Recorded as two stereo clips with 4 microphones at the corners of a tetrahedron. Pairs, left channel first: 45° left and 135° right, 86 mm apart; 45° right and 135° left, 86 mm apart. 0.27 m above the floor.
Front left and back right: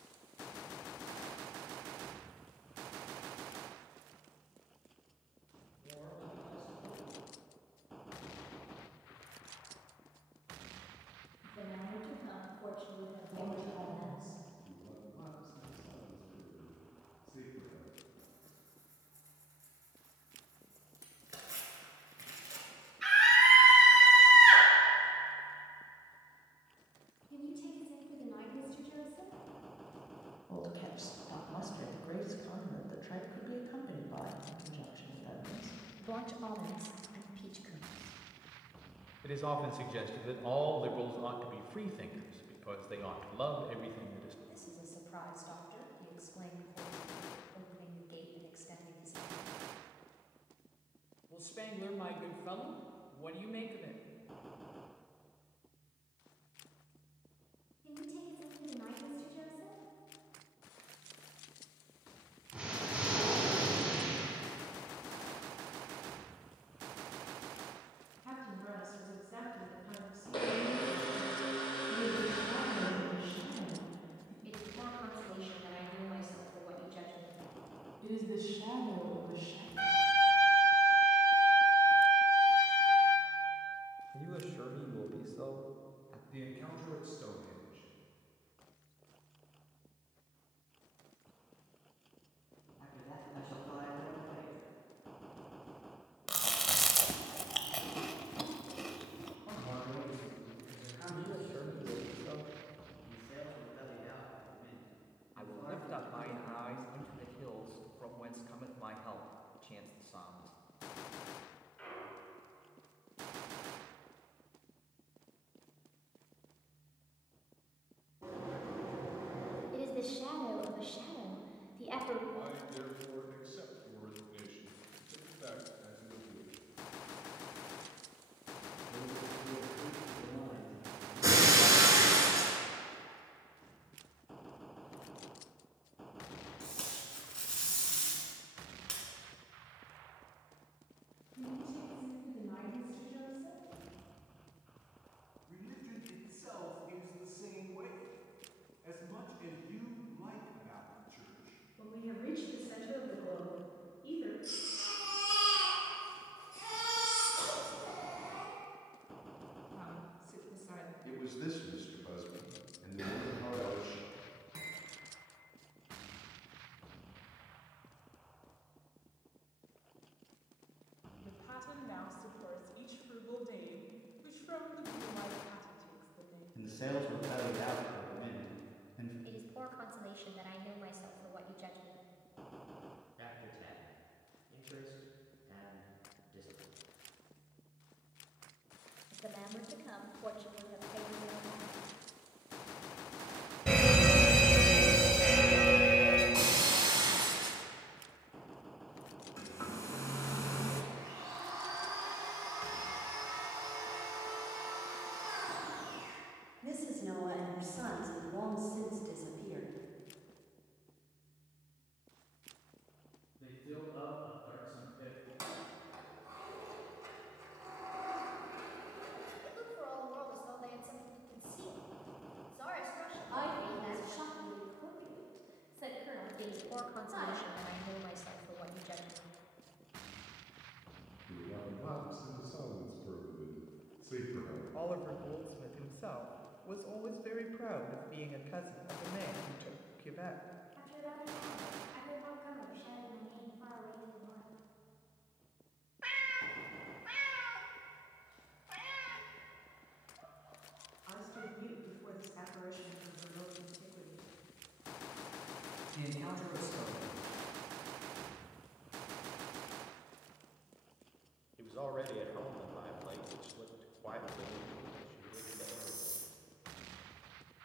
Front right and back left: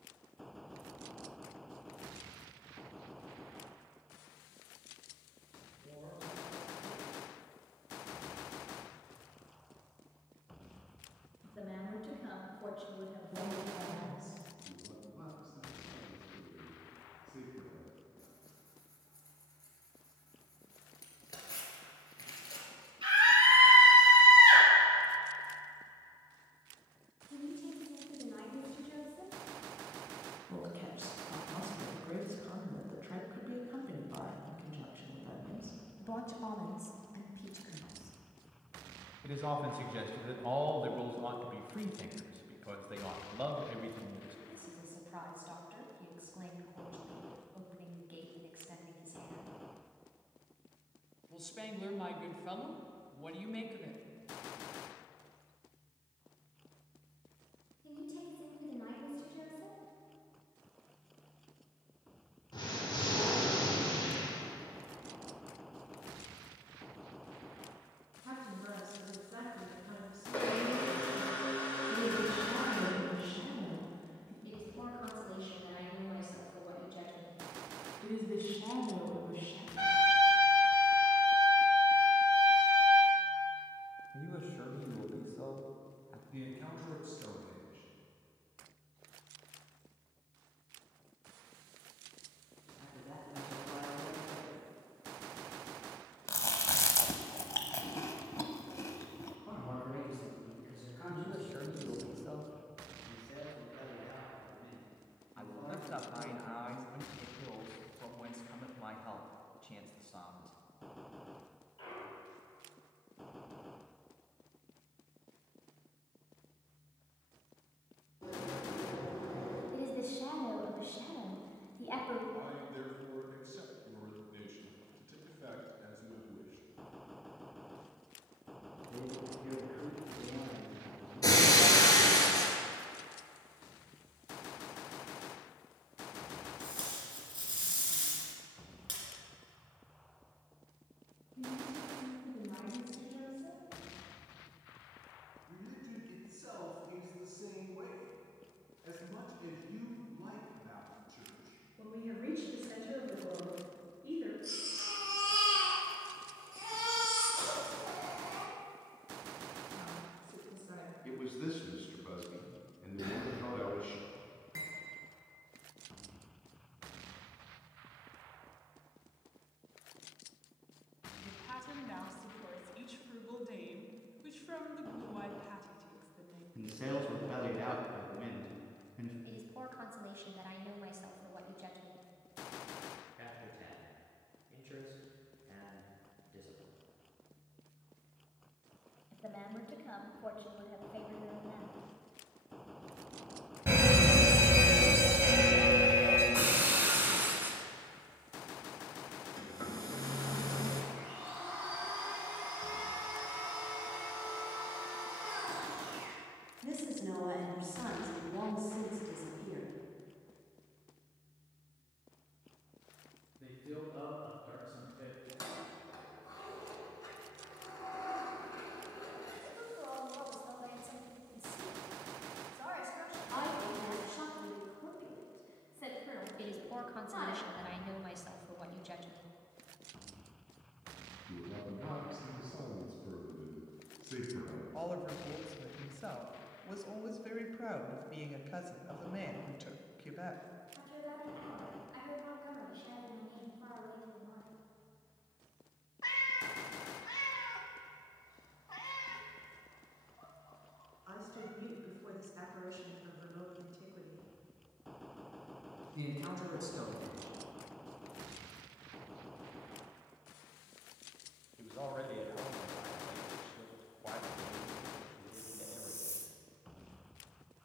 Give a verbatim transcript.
The man who to come, fortunately, would have one of the items. Can you take us in for the night, Mister Joseph? Old Kep's thought must be the greatest compliment the tripe could be accompanied by in conjunction with onions, blanched almonds, and peach curds. It is often suggested that all liberals ought to be free thinkers because they ought to love everything music. This is a surprise, Doctor, he exclaimed cordially, opening the gate and extending his hand. Well, Spangler, my good fellow, what do you make of it? Can you take us in for the night, Mister Joseph? Captain Burris was exactly the kind of story. It was a shadow, a shadow. It's poor consolation that I know myself for what you judge me. It is the shadow of a shadow. Can you assure me you will be so? The encounter at Stonehenge. After that, we shall fly away. What hard race? Can you assure me you will be so? We sail from belly down for the wind. I will lift up mine eyes unto the hills, from whence cometh my help, chants the Psalms. It is the shadow of a shadow. The echo. I therefore accept your resignation. Take it back as you wish. Religion itself is the same way. As much as you like about the church. When we have reached the center of the globe, either um, sit beside it. It was this, Mister Busby, and the one how I was shown. The pattern now supports each frugal dame, which from the blue-eyed patty takes the name. And the sails were bellied out by the wind. And it is poor consolation that I know myself for what you judge me. Chapter ten. Interest and discipline. If the man were to come, fortune would have taken me away. Missus Noah and her sons had long since disappeared. They filled up a darksome pit. Look for all the world as though they had something to conceal. Sorry, Scrooge. I think that's shockingly appropriate, said Colonel. It is poor consolation that I know myself for what you judge me. You would rather not see the silence further than safe for her. Oliver Goldsmith himself was always very proud of being a cousin of the man who took Quebec. After that, I heard Montgomery shouting my name far away from the north. I stood mute before this apparition of remote antiquity. The encounter with Stonehenge. He was already at home in my place, which looked quite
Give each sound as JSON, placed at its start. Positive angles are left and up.
{"t": 5.8, "sound": "a man speaking", "azimuth_deg": 125, "distance_m": 4.0}
{"t": 11.4, "sound": "a woman speaking", "azimuth_deg": 45, "distance_m": 3.5}
{"t": 13.2, "sound": "a woman speaking", "azimuth_deg": -135, "distance_m": 2.5}
{"t": 14.7, "sound": "a man speaking", "azimuth_deg": 55, "distance_m": 2.0}
{"t": 18.2, "sound": "tearing paper", "azimuth_deg": -85, "distance_m": 1.9}
{"t": 23.0, "sound": "a scream", "azimuth_deg": 135, "distance_m": 4.0}
{"t": 27.3, "sound": "a woman speaking", "azimuth_deg": 25, "distance_m": 3.0}
{"t": 30.5, "sound": "a woman speaking", "azimuth_deg": 75, "distance_m": 1.9}
{"t": 36.0, "sound": "a woman speaking", "azimuth_deg": -30, "distance_m": 1.2}
{"t": 39.2, "sound": "a man speaking", "azimuth_deg": 165, "distance_m": 1.0}
{"t": 44.5, "sound": "a woman speaking", "azimuth_deg": 75, "distance_m": 1.7}
{"t": 51.3, "sound": "a woman speaking", "azimuth_deg": 35, "distance_m": 1.0}
{"t": 57.8, "sound": "a woman speaking", "azimuth_deg": -10, "distance_m": 3.5}
{"t": 62.5, "sound": "an explosion", "azimuth_deg": -60, "distance_m": 3.0}
{"t": 68.2, "sound": "a woman speaking", "azimuth_deg": 170, "distance_m": 2.5}
{"t": 70.3, "sound": "a blender", "azimuth_deg": 25, "distance_m": 1.8}
{"t": 71.9, "sound": "a woman speaking", "azimuth_deg": 50, "distance_m": 2.0}
{"t": 74.4, "sound": "a woman speaking", "azimuth_deg": -55, "distance_m": 2.5}
{"t": 78.0, "sound": "a woman speaking", "azimuth_deg": -105, "distance_m": 2.0}
{"t": 79.8, "sound": "a trumpet", "azimuth_deg": 100, "distance_m": 3.5}
{"t": 84.1, "sound": "a man speaking", "azimuth_deg": -55, "distance_m": 1.2}
{"t": 86.3, "sound": "a man speaking", "azimuth_deg": 170, "distance_m": 1.5}
{"t": 92.8, "sound": "a man speaking", "azimuth_deg": 70, "distance_m": 2.0}
{"t": 96.3, "sound": "chewing", "azimuth_deg": -40, "distance_m": 0.7}
{"t": 99.5, "sound": "a man speaking", "azimuth_deg": -110, "distance_m": 2.5}
{"t": 101.1, "sound": "a man speaking", "azimuth_deg": -130, "distance_m": 1.3}
{"t": 103.0, "sound": "a man speaking", "azimuth_deg": -10, "distance_m": 4.0}
{"t": 105.4, "sound": "a man speaking", "azimuth_deg": 5, "distance_m": 1.0}
{"t": 111.8, "sound": "a clunk", "azimuth_deg": -25, "distance_m": 3.5}
{"t": 118.2, "sound": "boiling", "azimuth_deg": -85, "distance_m": 3.0}
{"t": 119.7, "sound": "a woman speaking", "azimuth_deg": -30, "distance_m": 1.4}
{"t": 122.3, "sound": "a man speaking", "azimuth_deg": 160, "distance_m": 1.7}
{"t": 128.9, "sound": "a man speaking", "azimuth_deg": 35, "distance_m": 3.5}
{"t": 131.2, "sound": "breaking glass", "azimuth_deg": -90, "distance_m": 1.3}
{"t": 136.6, "sound": "tape being pulled", "azimuth_deg": 125, "distance_m": 2.5}
{"t": 141.4, "sound": "a woman speaking", "azimuth_deg": -5, "distance_m": 3.5}
{"t": 145.5, "sound": "a man speaking", "azimuth_deg": 165, "distance_m": 3.0}
{"t": 151.8, "sound": "a woman speaking", "azimuth_deg": 75, "distance_m": 4.0}
{"t": 154.4, "sound": "a baby crying", "azimuth_deg": 90, "distance_m": 4.0}
{"t": 159.7, "sound": "a woman speaking", "azimuth_deg": 130, "distance_m": 2.5}
{"t": 161.0, "sound": "a man speaking", "azimuth_deg": 25, "distance_m": 1.9}
{"t": 163.0, "sound": "whispering", "azimuth_deg": 130, "distance_m": 3.0}
{"t": 164.6, "sound": "cutlery clinking", "azimuth_deg": -175, "distance_m": 2.5}
{"t": 171.2, "sound": "a woman speaking", "azimuth_deg": 40, "distance_m": 1.2}
{"t": 176.6, "sound": "a man speaking", "azimuth_deg": 60, "distance_m": 1.5}
{"t": 179.2, "sound": "a woman speaking", "azimuth_deg": 175, "distance_m": 1.3}
{"t": 183.2, "sound": "a man speaking", "azimuth_deg": -165, "distance_m": 3.5}
{"t": 189.1, "sound": "a woman speaking", "azimuth_deg": -50, "distance_m": 1.0}
{"t": 193.7, "sound": "a fire alarm", "azimuth_deg": 115, "distance_m": 2.0}
{"t": 196.3, "sound": "breaking glass", "azimuth_deg": -160, "distance_m": 0.8}
{"t": 199.4, "sound": "a hair dryer", "azimuth_deg": -5, "distance_m": 0.9}
{"t": 200.9, "sound": "a blender", "azimuth_deg": -160, "distance_m": 2.5}
{"t": 206.6, "sound": "a woman speaking", "azimuth_deg": -175, "distance_m": 2.0}
{"t": 213.4, "sound": "a man speaking", "azimuth_deg": 60, "distance_m": 3.0}
{"t": 215.2, "sound": "keys jangling", "azimuth_deg": -90, "distance_m": 1.8}
{"t": 219.4, "sound": "a woman speaking", "azimuth_deg": 105, "distance_m": 1.8}
{"t": 223.3, "sound": "a woman speaking", "azimuth_deg": -100, "distance_m": 2.5}
{"t": 226.4, "sound": "a woman speaking", "azimuth_deg": 45, "distance_m": 1.1}
{"t": 231.3, "sound": "a man speaking", "azimuth_deg": 75, "distance_m": 1.7}
{"t": 234.7, "sound": "a woman speaking", "azimuth_deg": 30, "distance_m": 0.9}
{"t": 240.8, "sound": "a woman speaking", "azimuth_deg": 165, "distance_m": 3.0}
{"t": 246.0, "sound": "a cat meowing", "azimuth_deg": -65, "distance_m": 0.8}
{"t": 251.1, "sound": "a woman speaking", "azimuth_deg": 85, "distance_m": 2.5}
{"t": 255.9, "sound": "a man speaking", "azimuth_deg": 170, "distance_m": 1.9}
{"t": 261.6, "sound": "a man speaking", "azimuth_deg": -15, "distance_m": 1.1}
{"t": 265.3, "sound": "a hiss", "azimuth_deg": 10, "distance_m": 0.7}